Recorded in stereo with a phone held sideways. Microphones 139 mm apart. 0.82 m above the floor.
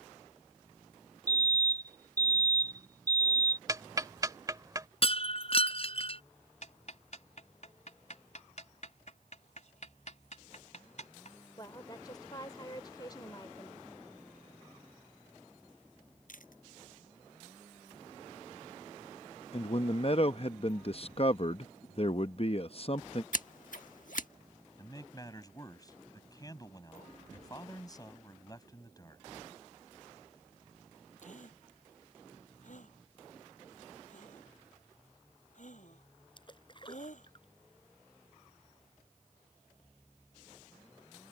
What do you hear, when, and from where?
1.3 s a fire alarm: 15° left (ahead or behind)
3.7 s ticking: 25° right (ahead or behind)
5.0 s breaking glass: 45° left (ahead or behind)
6.6 s ticking: 60° left (ahead or behind)
11.6 s a woman speaking: 30° left (ahead or behind)
16.3 s chewing: 75° left (ahead or behind)
19.5 s a man speaking: 45° left (ahead or behind)
23.3 s scissors: 70° left (ahead or behind)
24.8 s a man speaking: 25° left (ahead or behind)
31.2 s a gasp: 60° left (ahead or behind)
36.4 s a splash: 35° left (ahead or behind)